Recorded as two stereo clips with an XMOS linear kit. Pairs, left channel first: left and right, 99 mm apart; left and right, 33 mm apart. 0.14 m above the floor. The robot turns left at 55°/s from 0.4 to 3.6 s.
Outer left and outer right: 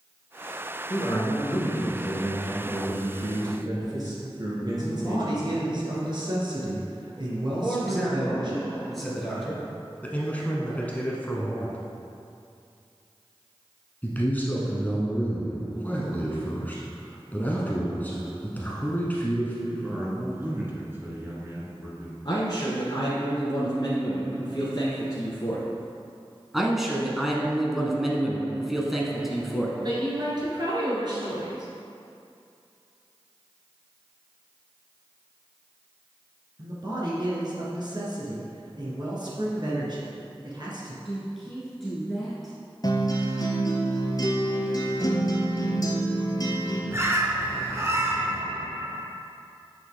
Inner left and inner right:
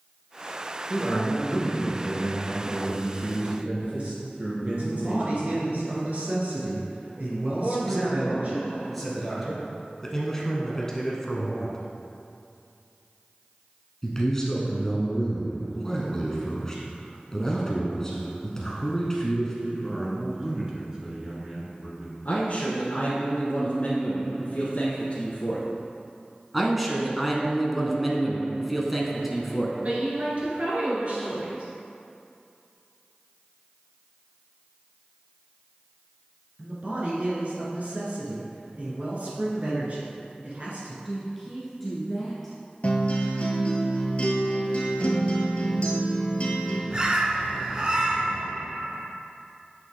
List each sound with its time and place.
0.9 s a man speaking: 80° left, 2.5 m; by 5.6 s 65° right, 2.5 m
4.8 s a man speaking: 50° right (ahead or behind), 1.9 m
7.6 s a man speaking: centre (ahead or behind), 2.5 m
10.0 s a man speaking: 15° left (ahead or behind), 1.1 m
14.0 s a man speaking: 20° left (ahead or behind), 1.1 m
19.7 s a man speaking: 20° right (ahead or behind), 1.4 m
22.2 s a man speaking: 40° left (ahead or behind), 1.4 m
26.5 s a man speaking: 5° right (ahead or behind), 1.1 m
29.8 s a woman speaking: 45° right (ahead or behind), 2 m
36.6 s a man speaking: 50° right (ahead or behind), 1.8 m
41.0 s a woman speaking: centre (ahead or behind), 1.6 m
42.8 s a guitar: 40° left (ahead or behind), 1.1 m
46.9 s a bird: 25° right (ahead or behind), 1.1 m